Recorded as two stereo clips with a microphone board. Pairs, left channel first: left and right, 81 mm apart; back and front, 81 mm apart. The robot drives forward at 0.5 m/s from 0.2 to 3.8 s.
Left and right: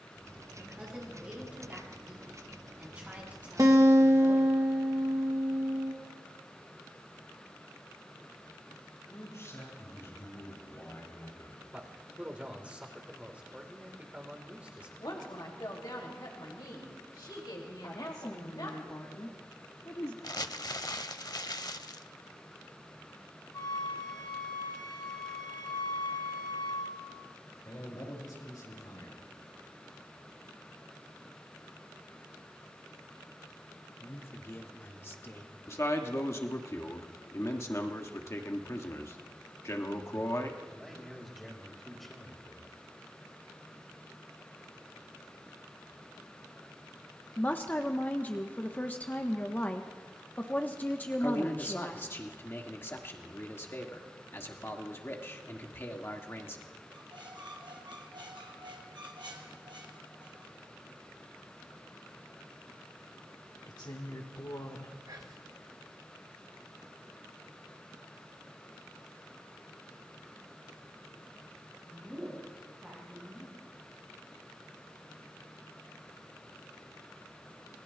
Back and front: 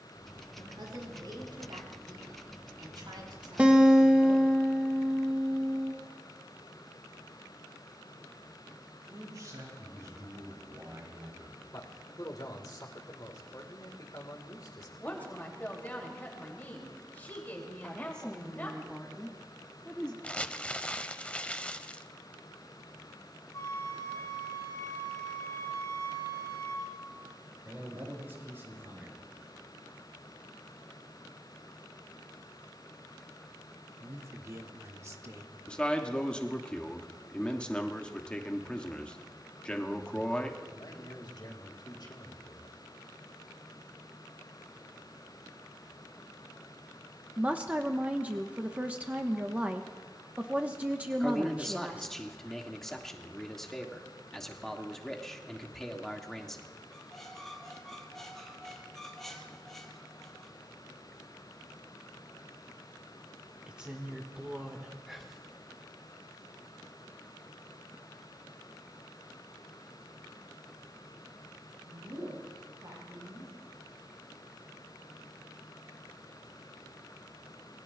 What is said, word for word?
Which sector was door wide open? Well, little John suffered the most, for he had become unused to sleep. Once when I fell down and cut my knee, she gave me an apple for nothing. It was... Hello, Lebanon Police and Fire. We forgive my mistake. Besides those who were killed, immense numbers were taken prisoners. General Croy. Right here is General Cruchon. Must I remind you, for the first time in your life, of what is due to your Carlina mother? Decides, Chief, to make an exception in Rita's favor, as her father was rich and could pay a large ransom. It's in your blood.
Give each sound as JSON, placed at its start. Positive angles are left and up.
{"t": 0.6, "sound": "a woman speaking", "azimuth_deg": -15, "distance_m": 7.5}
{"t": 3.6, "sound": "a guitar", "azimuth_deg": -70, "distance_m": 1.3}
{"t": 9.1, "sound": "a man speaking", "azimuth_deg": 40, "distance_m": 7.0}
{"t": 11.7, "sound": "a man speaking", "azimuth_deg": -160, "distance_m": 2.5}
{"t": 15.0, "sound": "a woman speaking", "azimuth_deg": 115, "distance_m": 2.5}
{"t": 17.8, "sound": "a woman speaking", "azimuth_deg": 110, "distance_m": 1.3}
{"t": 20.2, "sound": "crumpling", "azimuth_deg": 105, "distance_m": 0.6}
{"t": 23.5, "sound": "a flute", "azimuth_deg": 135, "distance_m": 3.0}
{"t": 27.6, "sound": "a man speaking", "azimuth_deg": 55, "distance_m": 5.0}
{"t": 34.0, "sound": "a man speaking", "azimuth_deg": 40, "distance_m": 1.3}
{"t": 35.7, "sound": "a man speaking", "azimuth_deg": 110, "distance_m": 1.3}
{"t": 40.7, "sound": "a man speaking", "azimuth_deg": 180, "distance_m": 3.5}
{"t": 47.4, "sound": "a woman speaking", "azimuth_deg": 50, "distance_m": 0.9}
{"t": 51.2, "sound": "a man speaking", "azimuth_deg": 100, "distance_m": 1.3}
{"t": 56.9, "sound": "a squeak", "azimuth_deg": -95, "distance_m": 2.0}
{"t": 63.7, "sound": "a woman speaking", "azimuth_deg": 75, "distance_m": 1.5}
{"t": 65.1, "sound": "whispering", "azimuth_deg": -85, "distance_m": 2.0}
{"t": 71.9, "sound": "a woman speaking", "azimuth_deg": -20, "distance_m": 7.5}